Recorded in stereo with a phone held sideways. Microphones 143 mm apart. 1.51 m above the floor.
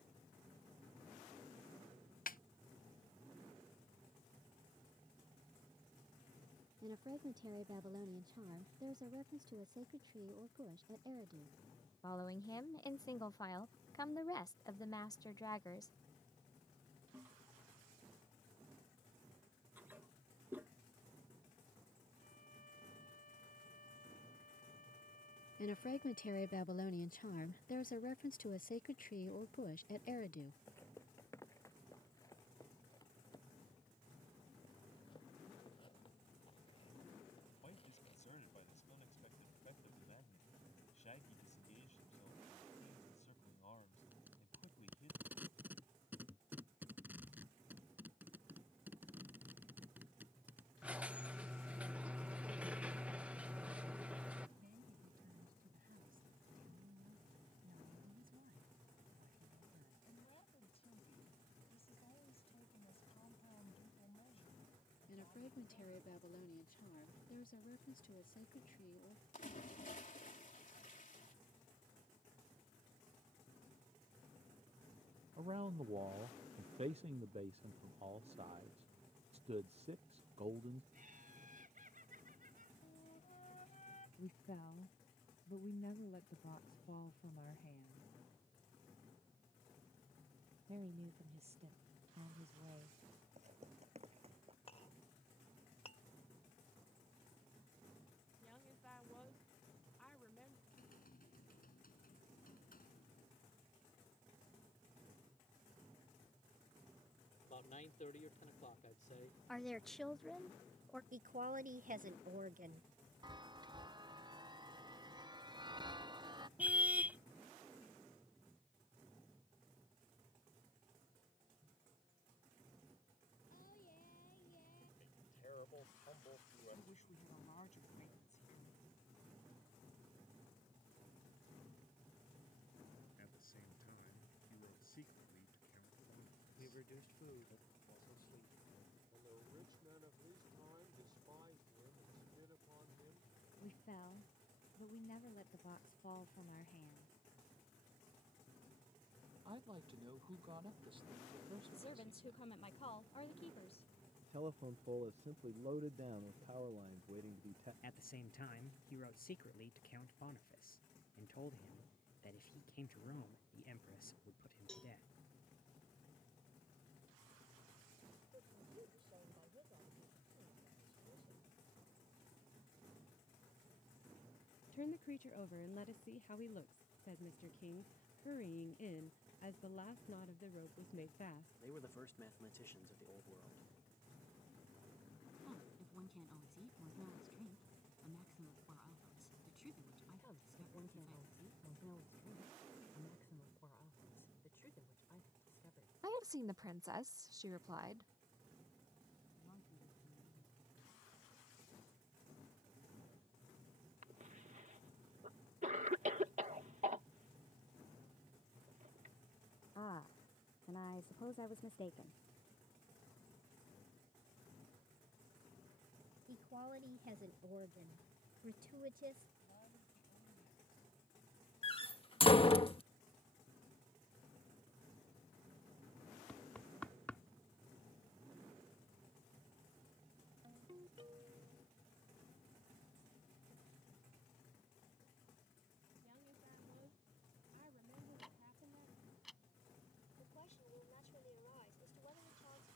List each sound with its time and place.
2.3 s a snare drum: 75° left (ahead or behind)
6.8 s a woman speaking: 25° right (ahead or behind)
12.0 s a woman speaking: 25° left (ahead or behind)
17.1 s a toilet flushing: 15° right (ahead or behind)
22.2 s a violin: 70° left (ahead or behind)
25.6 s a woman speaking: 75° left (ahead or behind)
30.7 s footsteps: 15° left (ahead or behind); by 38.2 s 40° left (ahead or behind)
37.6 s a man speaking: 50° left (ahead or behind)
44.1 s tape being pulled: 10° right (ahead or behind)
50.8 s a squeak: 10° right (ahead or behind)
54.6 s a woman speaking: 80° right
60.0 s a woman speaking: 40° left (ahead or behind)
65.1 s a woman speaking: 75° left (ahead or behind)
69.3 s a splash: 65° left (ahead or behind)
75.4 s a man speaking: 45° right (ahead or behind)
80.9 s laughter: 65° right (ahead or behind)
82.8 s a flute: 55° left (ahead or behind)
84.2 s a woman speaking: 90° left
90.7 s a woman speaking: 45° right (ahead or behind)
93.4 s footsteps: 55° right (ahead or behind); by 94.6 s 45° right (ahead or behind)
94.7 s a clink: 40° left (ahead or behind)
98.4 s a woman speaking: 5° left (ahead or behind)
100.7 s typing on a keyboard: 75° left (ahead or behind)
107.4 s a man speaking: 60° left (ahead or behind)
109.5 s a woman speaking: centre (ahead or behind)
111.1 s a woman speaking: 70° right (ahead or behind)
113.2 s a chime: 30° right (ahead or behind)
116.6 s a car horn: 10° right (ahead or behind)
123.5 s singing: 75° left (ahead or behind)
125.0 s a man speaking: 65° left (ahead or behind)
126.7 s a woman speaking: 50° left (ahead or behind)
133.2 s a man speaking: 90° left
136.6 s a man speaking: 80° left
139.1 s a man speaking: 30° right (ahead or behind)
143.6 s a woman speaking: 70° left (ahead or behind)
149.4 s a woman speaking: 35° right (ahead or behind)
151.7 s a woman speaking: 45° left (ahead or behind)
154.2 s a man speaking: 50° right (ahead or behind)
157.8 s a man speaking: 85° left
164.7 s a cowbell: 5° left (ahead or behind)
168.3 s a woman speaking: 35° right (ahead or behind)
174.7 s a woman speaking: 60° left (ahead or behind)
181.6 s a man speaking: 15° left (ahead or behind)
185.4 s a woman speaking: centre (ahead or behind)
190.2 s a woman speaking: 15° left (ahead or behind)
196.0 s a woman speaking: 25° right (ahead or behind)
199.4 s a woman speaking: 25° left (ahead or behind)
204.0 s a cough: 60° right (ahead or behind)
209.8 s a woman speaking: 35° left (ahead or behind)
216.3 s a woman speaking: 80° right
219.4 s a woman speaking: 80° left
221.6 s a door slam: 40° left (ahead or behind)
226.3 s knocking: 10° left (ahead or behind)
230.4 s a ringtone: 35° right (ahead or behind)
236.0 s a woman speaking: 85° right
237.9 s ticking: 5° right (ahead or behind)
240.2 s a woman speaking: 55° left (ahead or behind)